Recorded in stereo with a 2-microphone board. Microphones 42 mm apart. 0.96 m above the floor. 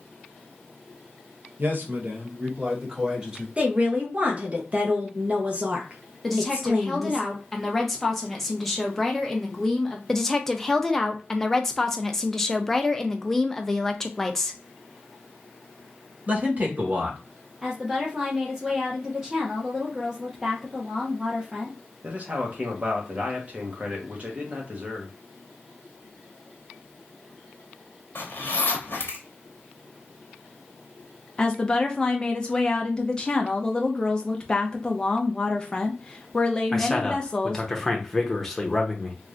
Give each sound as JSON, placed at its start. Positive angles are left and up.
{"t": 1.6, "sound": "a man speaking", "side_deg": -55, "distance_m": 1.0}
{"t": 3.6, "sound": "a woman speaking", "side_deg": -30, "distance_m": 0.8}
{"t": 6.2, "sound": "a woman speaking", "side_deg": 5, "distance_m": 0.8}
{"t": 10.1, "sound": "a woman speaking", "side_deg": 10, "distance_m": 0.6}
{"t": 16.3, "sound": "a man speaking", "side_deg": -40, "distance_m": 1.3}
{"t": 17.6, "sound": "a woman speaking", "side_deg": -10, "distance_m": 0.7}
{"t": 22.0, "sound": "a man speaking", "side_deg": -35, "distance_m": 1.1}
{"t": 28.1, "sound": "a zipper", "side_deg": 60, "distance_m": 0.9}
{"t": 31.4, "sound": "a woman speaking", "side_deg": 20, "distance_m": 0.6}
{"t": 36.7, "sound": "a man speaking", "side_deg": 5, "distance_m": 0.8}